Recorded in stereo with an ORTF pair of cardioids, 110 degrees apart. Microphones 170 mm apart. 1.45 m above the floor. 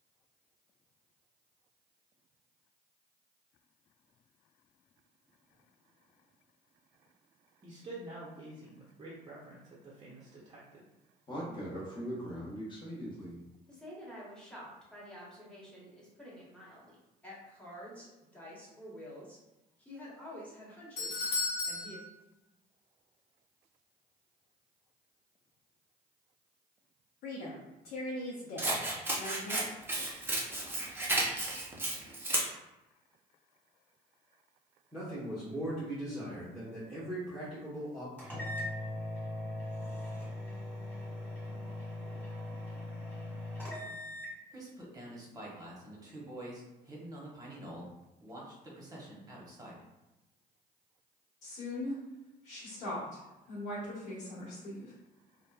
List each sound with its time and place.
7.6 s a man speaking: 25° right, 0.7 m
11.3 s a man speaking: 25° left, 1.0 m
13.7 s a woman speaking: 5° left, 1.1 m
17.2 s a woman speaking: 10° left, 1.2 m
21.0 s a doorbell: 70° left, 0.9 m
27.2 s a woman speaking: 65° left, 0.6 m
28.6 s scissors: 15° right, 0.6 m
34.9 s a man speaking: straight ahead, 0.9 m
38.2 s a microwave: 5° left, 1.6 m
44.5 s a man speaking: 20° right, 0.9 m
51.4 s a woman speaking: 45° left, 1.3 m